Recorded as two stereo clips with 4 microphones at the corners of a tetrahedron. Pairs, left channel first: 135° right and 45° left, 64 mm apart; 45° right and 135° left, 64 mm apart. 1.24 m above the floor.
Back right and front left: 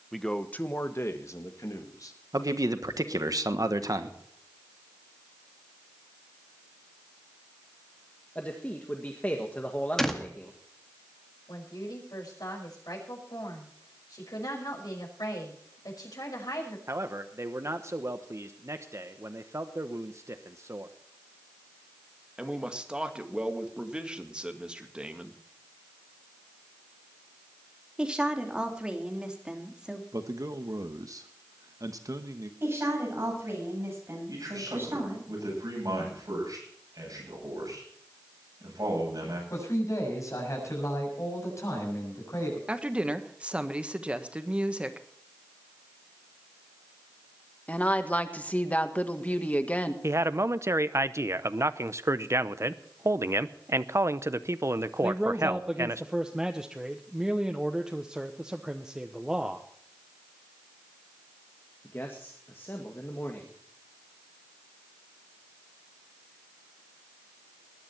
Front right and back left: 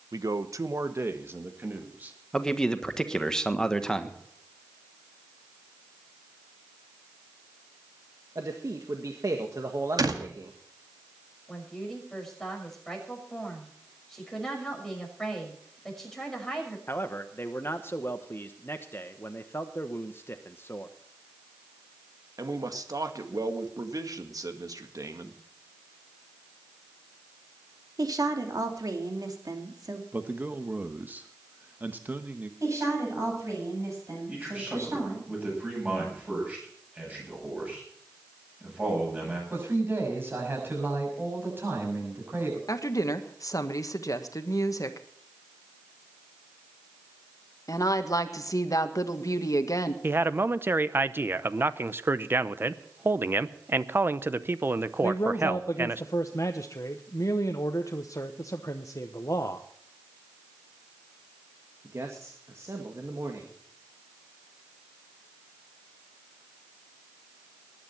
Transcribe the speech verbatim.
We go two more days in the canoes. I'll give you the particulars some other time. A defeat would be fatal to the whole undertaking. When Beauty first saw his frightful form, she could not help being afraid, but she tried to hide her. However, they were not so well pleased next day when they felt their wounds stiff and sore. And we must stock it well with provisions, said Mister Damon. He shot at all three and missed them, so... But the girl rose, and turning... A... He shot at all three and missed them, Each so pushed on. With a free mind first, answered the horse, and followed them after. For three days I had to lie all the time in the cradle. After dinner, somebody suggested music. And I'd like to see that little beauty again. He had a momentary idea of knocking Scrooge down with it, holding him, and calling to the people in the court for help. He rose up against the first magistrate, merely in order to assert the supremacy of the law. The guests assembled in the morning.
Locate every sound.
0.1 s a man speaking: 135° left, 0.9 m; by 2.2 s 160° right, 2.5 m
2.3 s a man speaking: 35° left, 1.4 m
8.3 s a man speaking: 160° left, 1.6 m
10.0 s a door slam: 140° left, 1.9 m
11.5 s a woman speaking: 130° right, 5.5 m
16.9 s a man speaking: 5° left, 1.0 m
22.4 s a man speaking: 120° left, 2.0 m
28.0 s a woman speaking: 120° left, 2.5 m
30.1 s a man speaking: 75° left, 1.0 m
32.6 s a woman speaking: 95° left, 8.5 m
34.3 s a man speaking: 70° left, 9.5 m
39.5 s a man speaking: 170° right, 6.5 m
42.7 s a woman speaking: 25° right, 1.3 m
47.7 s a woman speaking: 70° right, 1.5 m
50.0 s a man speaking: 85° left, 0.7 m
55.0 s a man speaking: 35° right, 1.0 m
61.8 s a man speaking: 170° left, 2.0 m